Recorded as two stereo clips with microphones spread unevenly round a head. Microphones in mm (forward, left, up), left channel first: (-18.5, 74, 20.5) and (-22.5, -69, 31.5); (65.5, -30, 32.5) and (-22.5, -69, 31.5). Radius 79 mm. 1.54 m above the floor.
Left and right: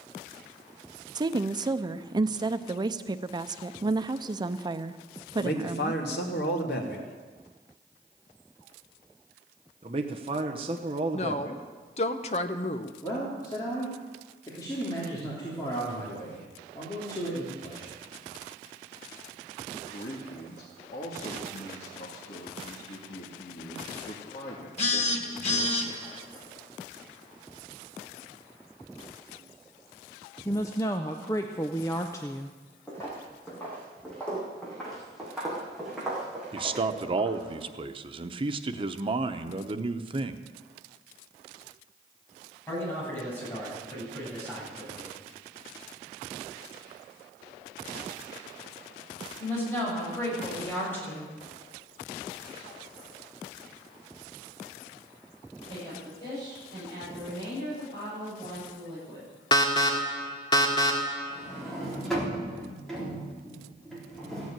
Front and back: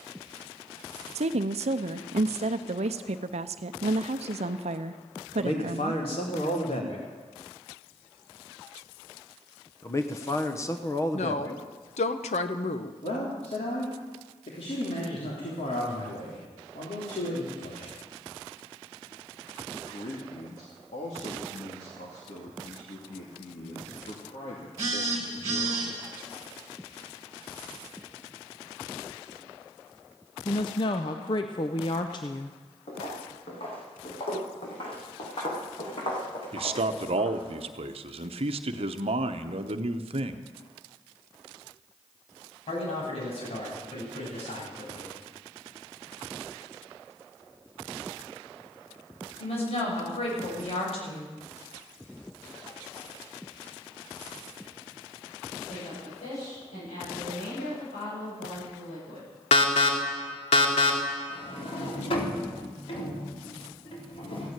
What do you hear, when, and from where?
1.1 s a woman speaking: 155° right, 0.6 m
5.3 s a man speaking: 70° left, 2.5 m
9.8 s a man speaking: 35° right, 1.0 m
11.1 s a woman speaking: 35° left, 0.9 m
13.0 s a man speaking: 20° left, 3.5 m
19.7 s a man speaking: 45° left, 2.5 m
24.8 s a phone buzzing: 135° left, 2.0 m
30.4 s a woman speaking: 20° left, 0.6 m
32.9 s footsteps: 10° left, 4.5 m; by 37.5 s 15° right, 5.5 m
36.5 s a man speaking: 145° right, 0.9 m
42.7 s a man speaking: 10° left, 9 m
49.4 s a woman speaking: 10° left, 7 m
55.6 s a woman speaking: 20° left, 8.5 m
59.5 s an alarm: 25° left, 2.5 m
61.3 s a sliding door: straight ahead, 4 m